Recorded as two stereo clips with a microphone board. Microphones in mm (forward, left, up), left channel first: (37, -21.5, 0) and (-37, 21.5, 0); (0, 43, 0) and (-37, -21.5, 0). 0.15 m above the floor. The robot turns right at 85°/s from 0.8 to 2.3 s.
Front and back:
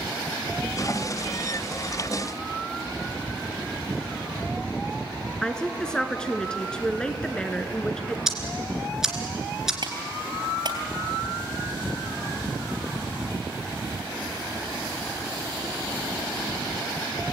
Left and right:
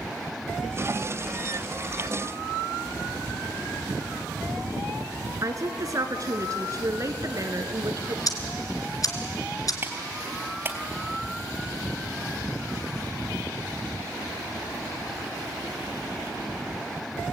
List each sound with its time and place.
5.4 s a woman speaking: 110° right, 2 m
8.3 s ticking: 70° left, 2.5 m
9.8 s a clap: straight behind, 3 m